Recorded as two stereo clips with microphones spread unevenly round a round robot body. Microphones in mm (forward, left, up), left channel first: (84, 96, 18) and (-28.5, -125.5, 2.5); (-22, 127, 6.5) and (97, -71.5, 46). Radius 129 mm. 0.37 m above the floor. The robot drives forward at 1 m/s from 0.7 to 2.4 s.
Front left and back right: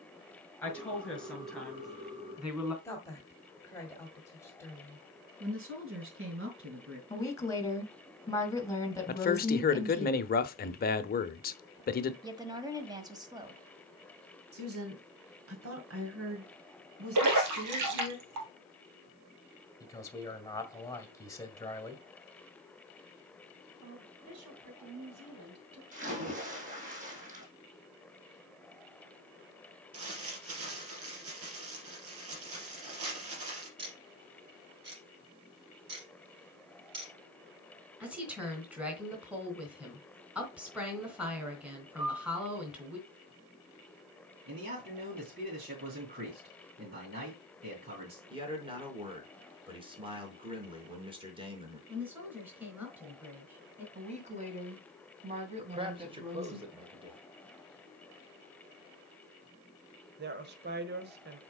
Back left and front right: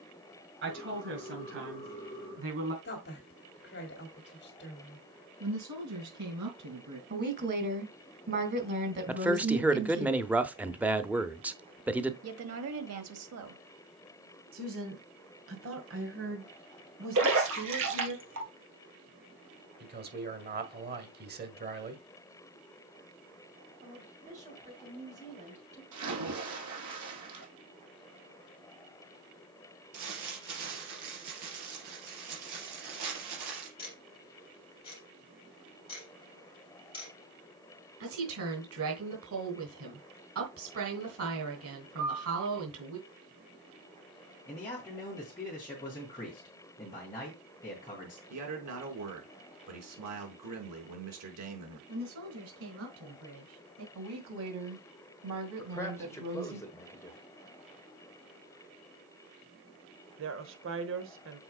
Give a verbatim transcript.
I told her sometimes they were like. Stop that, cried Alpatich sternly. When the soldiers came up to the bridge. A week later, Margaret learned that At Rosie first he heard a good killed. many rough and bad words, but he did. Yet the northern advance was slow. Susan, I thought I heard... Was that Stuart here? Because we are not alike, he said dryly. Our bishopric in New Zealand took time. As he turned, dragging the pole with him, up sprang the fire again from the hollow into which... In the afternoon, the speed of the ship was increased, and by night, they had covered... He uttered not a word, but he smiled grimly when Mister Damon... When the soldiers came up to the bridge... A week later, Margaret learned that Rosie... That make a difference. There are spiders and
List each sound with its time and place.
0.6 s a woman speaking: 20° right, 5.5 m; by 2.8 s 30° right, 4 m
2.9 s a woman speaking: 145° left, 2.5 m
5.4 s a woman speaking: 75° right, 5.5 m
7.1 s a woman speaking: 15° right, 2.5 m
9.1 s a man speaking: 35° left, 0.9 m
12.2 s a woman speaking: 45° right, 1.8 m
14.5 s a woman speaking: 100° right, 3 m
17.1 s a splash: 105° right, 2.5 m
19.8 s a man speaking: 15° right, 2.0 m
23.8 s a woman speaking: 125° right, 3.5 m
25.9 s a splash: 55° right, 3 m
29.9 s crumpling: 85° right, 3 m
33.8 s ticking: 170° right, 3 m
38.0 s a woman speaking: 35° right, 3 m
42.0 s a piano: 45° right, 4 m
44.5 s a man speaking: 165° right, 2.5 m
48.3 s a man speaking: 45° right, 4.5 m
51.9 s a woman speaking: 35° right, 3.5 m
54.0 s a woman speaking: 55° right, 3.5 m
55.6 s a man speaking: 175° right, 2.0 m
60.2 s a woman speaking: 85° right, 1.4 m